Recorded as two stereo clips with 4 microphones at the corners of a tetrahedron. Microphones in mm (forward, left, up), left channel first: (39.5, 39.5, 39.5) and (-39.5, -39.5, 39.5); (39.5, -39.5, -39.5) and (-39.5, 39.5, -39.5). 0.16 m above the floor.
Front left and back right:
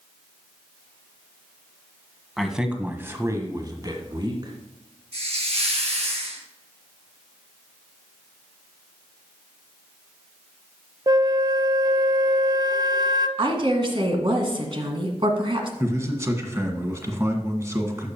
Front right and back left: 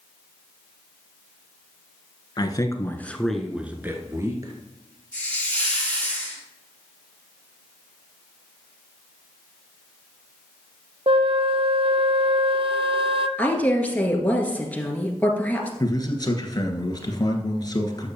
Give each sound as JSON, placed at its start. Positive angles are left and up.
{"t": 2.4, "sound": "a man speaking", "azimuth_deg": -45, "distance_m": 1.4}
{"t": 5.1, "sound": "a hiss", "azimuth_deg": -120, "distance_m": 3.0}
{"t": 11.1, "sound": "a flute", "azimuth_deg": 170, "distance_m": 0.7}
{"t": 13.4, "sound": "a woman speaking", "azimuth_deg": -115, "distance_m": 1.9}
{"t": 15.8, "sound": "a man speaking", "azimuth_deg": -80, "distance_m": 1.7}